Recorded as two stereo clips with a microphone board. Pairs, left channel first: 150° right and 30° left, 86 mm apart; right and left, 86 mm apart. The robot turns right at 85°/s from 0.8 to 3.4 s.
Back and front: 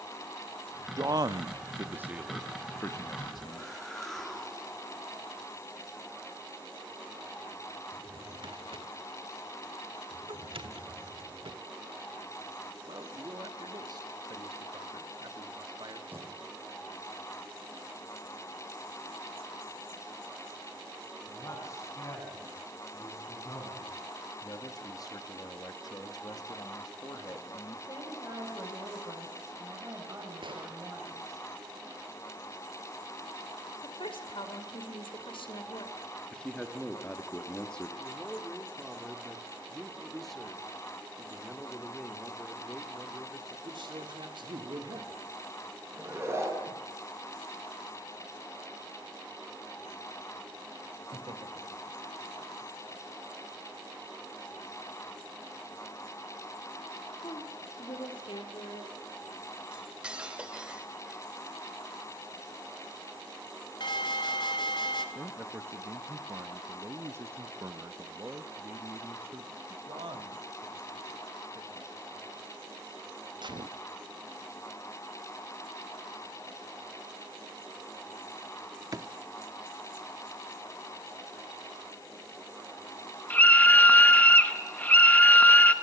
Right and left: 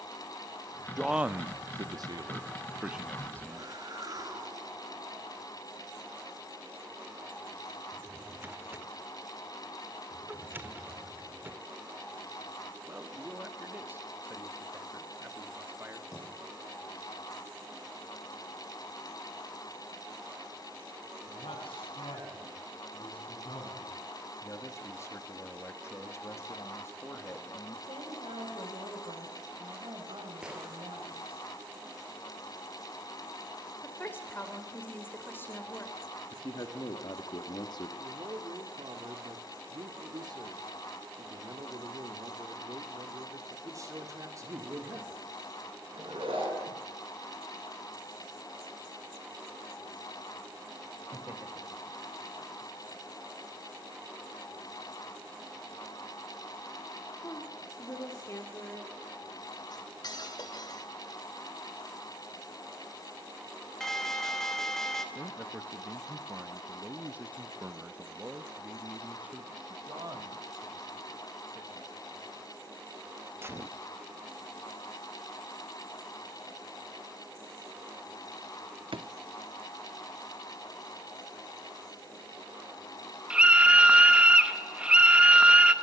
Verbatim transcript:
Gone to the sailor, pushing up his own. Well, you go after this, said Mister Parker, after we caught fire. The other three circular electrodes rested on his forehead, and the same eyes were visible, and had an audience of one. The first problem contains the question of what? If he has no adequate answer. It is an old Greek proverb that youth will be third, but the hammer will remain after a great number of attempts, which so attracts you in health. Little Stanford. Joint efforts are being confined to low-resistance burners of large radiating surfaces. Gone, said the speaker, fishing up his hand.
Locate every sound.
1.0 s a man speaking: straight ahead, 0.7 m; by 3.7 s 155° right, 0.7 m
3.3 s a whoosh: 120° left, 2 m; by 5.4 s 125° left, 2 m
7.9 s a drawer: 25° left, 1.2 m
12.9 s a man speaking: 30° left, 1.8 m
16.1 s a dropped coin: 45° right, 8.5 m
21.3 s a man speaking: 95° right, 7 m
24.4 s a man speaking: 135° right, 1.4 m
27.9 s a woman speaking: 85° left, 4.5 m
30.4 s an explosion: 10° left, 4 m
33.8 s a woman speaking: 155° right, 2.5 m
36.3 s a man speaking: 70° right, 1.9 m
38.0 s a man speaking: 120° left, 2.0 m
43.6 s a man speaking: 40° left, 2.5 m
45.9 s a zipper: 90° left, 7 m
51.1 s laughter: 30° left, 3 m
57.2 s a woman speaking: 145° right, 2.5 m
59.7 s cutlery clinking: 50° right, 1.5 m
63.8 s an alarm: 175° right, 2 m
65.2 s a man speaking: 40° left, 0.8 m
69.9 s a man speaking: 45° left, 3 m
73.4 s a gunshot: 35° left, 0.5 m
78.9 s a drawer: 75° left, 0.6 m
83.3 s a scream: 155° left, 0.8 m